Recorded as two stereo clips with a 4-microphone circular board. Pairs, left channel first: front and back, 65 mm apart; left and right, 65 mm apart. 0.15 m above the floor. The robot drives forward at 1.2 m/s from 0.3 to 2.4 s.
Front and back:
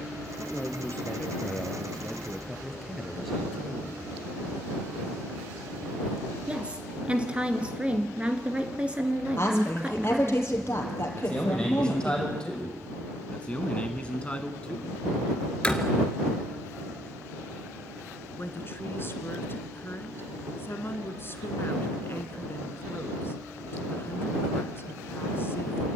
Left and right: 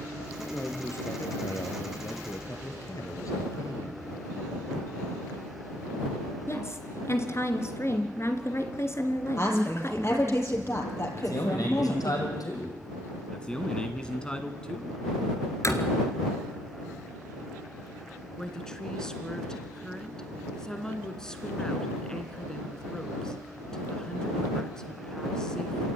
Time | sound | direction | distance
0.4 | a man speaking | 45° left | 4 m
6.5 | a woman speaking | 115° left | 2.5 m
9.4 | a woman speaking | 50° left | 5 m
11.1 | a man speaking | 75° left | 6 m
13.3 | a man speaking | 40° left | 1.3 m
15.6 | a door slam | 70° left | 2.0 m
18.4 | a woman speaking | 15° left | 2 m